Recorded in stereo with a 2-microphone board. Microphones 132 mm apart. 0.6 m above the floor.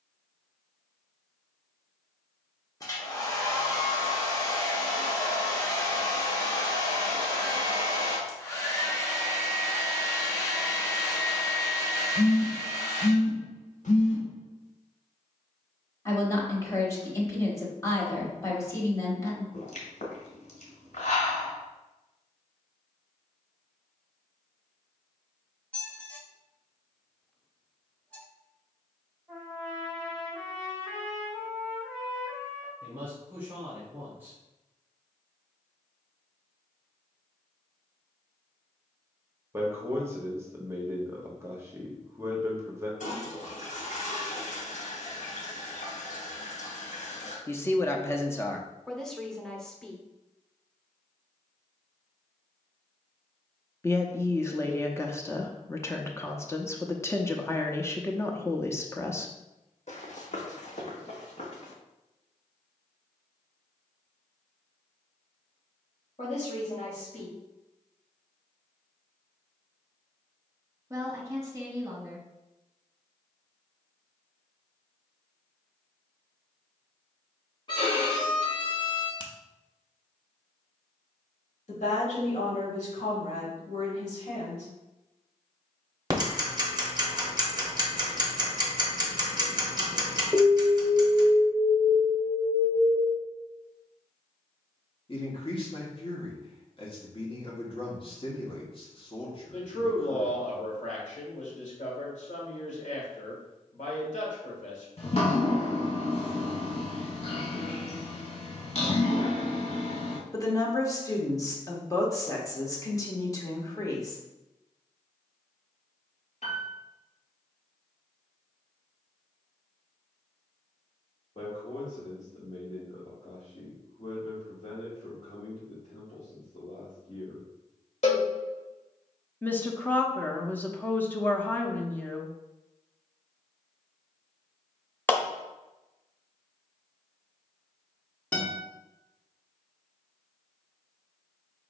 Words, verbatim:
I will not encourage the impudence of either by receiving them at By coincidence, the maiden of Akashi, who had been prevented from You see what our peasants are. For this reason I speak. "Be at ease, Lady Augusta," returned Constance, with a tinge of irony she could not wholly suppress. For this reason I speak. Well, I can't stay any longer. The badge and the honor of his comrade were in his hand. It increased my fury, as the beating of a drum stimulates the soldier. The true law of refraction was discovered some years after by a Dutch professor. But the number of students of both sexes continued to increase. By coincidence, the maiden of Akashi, who had been prevented from coming to the temple since the last year. "Mister Crocker was opposed to our hiring you."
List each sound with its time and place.
2.8 s a hair dryer: 30° left (ahead or behind), 1.3 m
8.3 s a hair dryer: 25° left (ahead or behind), 1.2 m
12.2 s a phone buzzing: 70° left (ahead or behind), 0.8 m
16.1 s a woman speaking: 25° left (ahead or behind), 1.2 m
19.5 s a pop: 85° left, 1.4 m
25.7 s a squeak: 10° left (ahead or behind), 0.6 m
29.3 s a trumpet: 5° right (ahead or behind), 2.5 m
32.8 s a man speaking: 15° right (ahead or behind), 1.5 m
39.5 s a man speaking: 20° right (ahead or behind), 0.8 m
43.0 s a toilet flushing: 85° left, 2.0 m
47.5 s a man speaking: 20° left (ahead or behind), 0.6 m
48.9 s a woman speaking: 5° left (ahead or behind), 0.9 m
53.8 s a woman speaking: 20° left (ahead or behind), 0.6 m
59.9 s running footsteps: 60° left (ahead or behind), 1.2 m; by 61.7 s 50° left (ahead or behind), 2.5 m
66.2 s a woman speaking: 55° left (ahead or behind), 2.5 m
70.9 s a woman speaking: 20° right (ahead or behind), 1.2 m
77.7 s a violin: 40° left (ahead or behind), 2.5 m
79.2 s a finger snap: 40° left (ahead or behind), 0.8 m
81.7 s a woman speaking: 70° left (ahead or behind), 2.5 m
86.1 s ticking: 30° right (ahead or behind), 0.9 m
90.3 s an alarm: centre (ahead or behind), 2 m
95.1 s a man speaking: 45° left (ahead or behind), 1.3 m
99.5 s a man speaking: 70° left (ahead or behind), 1.8 m
105.0 s dripping: 55° left (ahead or behind), 1.1 m
110.3 s a woman speaking: 25° left (ahead or behind), 1.2 m
116.4 s a piano: 55° left (ahead or behind), 2 m
121.3 s a man speaking: 50° left (ahead or behind), 1.9 m
128.0 s a cowbell: 60° left (ahead or behind), 2 m
129.4 s a woman speaking: 15° left (ahead or behind), 0.6 m
135.1 s a clap: 15° left (ahead or behind), 0.8 m
138.3 s a guitar: 10° left (ahead or behind), 1.3 m